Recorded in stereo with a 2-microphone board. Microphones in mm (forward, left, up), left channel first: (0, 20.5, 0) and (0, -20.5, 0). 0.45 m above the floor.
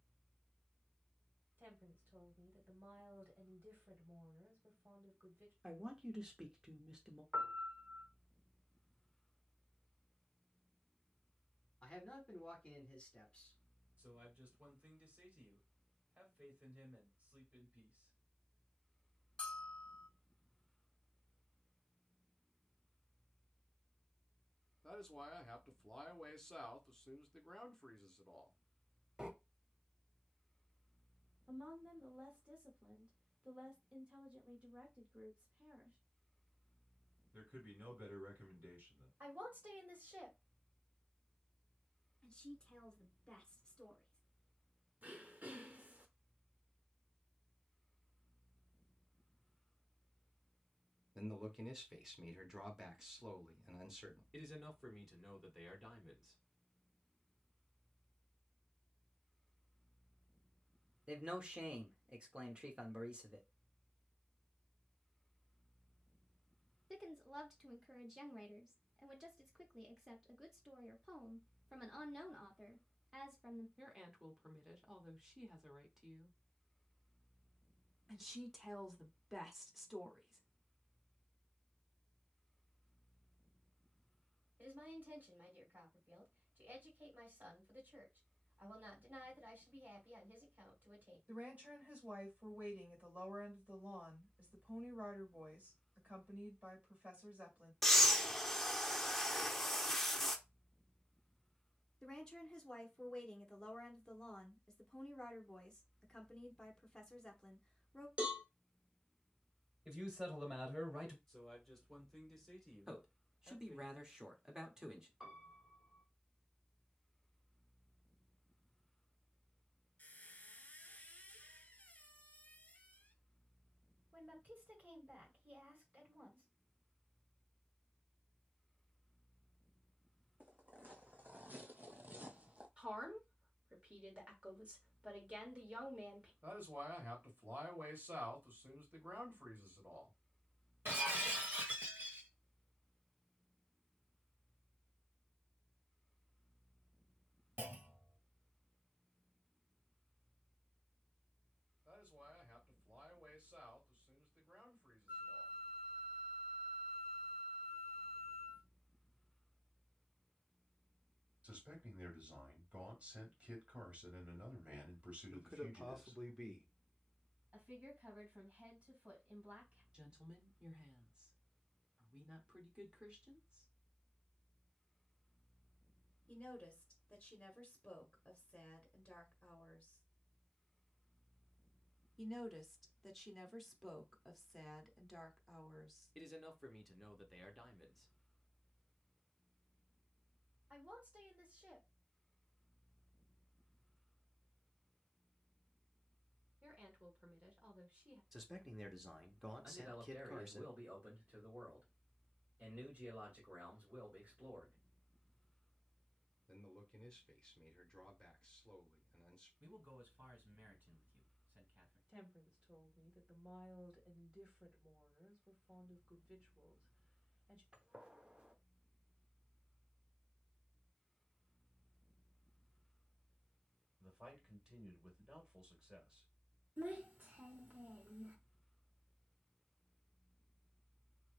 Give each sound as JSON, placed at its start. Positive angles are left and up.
{"t": 1.6, "sound": "a woman speaking", "side_deg": -65, "distance_m": 1.8}
{"t": 5.6, "sound": "a man speaking", "side_deg": -20, "distance_m": 0.7}
{"t": 7.3, "sound": "a piano", "side_deg": -45, "distance_m": 0.6}
{"t": 11.8, "sound": "a man speaking", "side_deg": 30, "distance_m": 1.5}
{"t": 14.0, "sound": "a man speaking", "side_deg": -40, "distance_m": 2.0}
{"t": 19.4, "sound": "a bell", "side_deg": 25, "distance_m": 1.0}
{"t": 24.8, "sound": "a man speaking", "side_deg": 15, "distance_m": 0.7}
{"t": 29.2, "sound": "breathing", "side_deg": -20, "distance_m": 0.8}
{"t": 31.5, "sound": "a woman speaking", "side_deg": -35, "distance_m": 0.9}
{"t": 37.3, "sound": "a man speaking", "side_deg": -50, "distance_m": 2.5}
{"t": 39.2, "sound": "a woman speaking", "side_deg": -55, "distance_m": 2.0}
{"t": 42.2, "sound": "a woman speaking", "side_deg": 25, "distance_m": 1.4}
{"t": 45.0, "sound": "throat clearing", "side_deg": -45, "distance_m": 0.7}
{"t": 51.1, "sound": "a man speaking", "side_deg": -15, "distance_m": 0.9}
{"t": 54.3, "sound": "a man speaking", "side_deg": -10, "distance_m": 1.1}
{"t": 61.1, "sound": "a man speaking", "side_deg": -25, "distance_m": 0.9}
{"t": 66.9, "sound": "a woman speaking", "side_deg": -10, "distance_m": 0.8}
{"t": 73.8, "sound": "a woman speaking", "side_deg": -15, "distance_m": 0.9}
{"t": 78.1, "sound": "a woman speaking", "side_deg": -5, "distance_m": 0.9}
{"t": 84.6, "sound": "a woman speaking", "side_deg": -55, "distance_m": 2.5}
{"t": 91.3, "sound": "a woman speaking", "side_deg": -40, "distance_m": 2.0}
{"t": 97.8, "sound": "breathing", "side_deg": 5, "distance_m": 0.5}
{"t": 102.0, "sound": "a woman speaking", "side_deg": 15, "distance_m": 0.9}
{"t": 108.2, "sound": "a cowbell", "side_deg": -35, "distance_m": 1.1}
{"t": 109.8, "sound": "a man speaking", "side_deg": -15, "distance_m": 1.7}
{"t": 111.3, "sound": "a man speaking", "side_deg": 5, "distance_m": 1.6}
{"t": 112.9, "sound": "a man speaking", "side_deg": -15, "distance_m": 0.9}
{"t": 115.2, "sound": "a piano", "side_deg": -10, "distance_m": 1.3}
{"t": 120.0, "sound": "a squeak", "side_deg": 45, "distance_m": 0.5}
{"t": 124.1, "sound": "a woman speaking", "side_deg": -55, "distance_m": 2.0}
{"t": 130.4, "sound": "footsteps", "side_deg": -40, "distance_m": 1.4}
{"t": 132.8, "sound": "a woman speaking", "side_deg": -30, "distance_m": 1.5}
{"t": 136.4, "sound": "a man speaking", "side_deg": -60, "distance_m": 1.7}
{"t": 140.8, "sound": "breaking glass", "side_deg": -80, "distance_m": 1.9}
{"t": 147.6, "sound": "a clunk", "side_deg": -55, "distance_m": 0.6}
{"t": 151.8, "sound": "a man speaking", "side_deg": -30, "distance_m": 2.0}
{"t": 155.1, "sound": "a flute", "side_deg": -45, "distance_m": 1.4}
{"t": 161.4, "sound": "a man speaking", "side_deg": -35, "distance_m": 1.9}
{"t": 165.3, "sound": "a man speaking", "side_deg": -5, "distance_m": 1.1}
{"t": 167.5, "sound": "a woman speaking", "side_deg": -35, "distance_m": 2.5}
{"t": 169.9, "sound": "a woman speaking", "side_deg": -25, "distance_m": 1.2}
{"t": 176.3, "sound": "a woman speaking", "side_deg": 25, "distance_m": 1.0}
{"t": 182.2, "sound": "a woman speaking", "side_deg": 0, "distance_m": 0.8}
{"t": 186.2, "sound": "a man speaking", "side_deg": 5, "distance_m": 0.7}
{"t": 190.7, "sound": "a woman speaking", "side_deg": -35, "distance_m": 1.6}
{"t": 196.6, "sound": "a woman speaking", "side_deg": -35, "distance_m": 1.3}
{"t": 198.3, "sound": "a man speaking", "side_deg": -5, "distance_m": 0.8}
{"t": 199.6, "sound": "a man speaking", "side_deg": -35, "distance_m": 2.0}
{"t": 206.5, "sound": "a man speaking", "side_deg": 20, "distance_m": 1.0}
{"t": 209.6, "sound": "a man speaking", "side_deg": -60, "distance_m": 2.5}
{"t": 212.1, "sound": "a woman speaking", "side_deg": -25, "distance_m": 1.6}
{"t": 217.7, "sound": "a gunshot", "side_deg": -30, "distance_m": 0.7}
{"t": 224.0, "sound": "a man speaking", "side_deg": -20, "distance_m": 1.6}
{"t": 226.8, "sound": "a child speaking", "side_deg": -50, "distance_m": 0.7}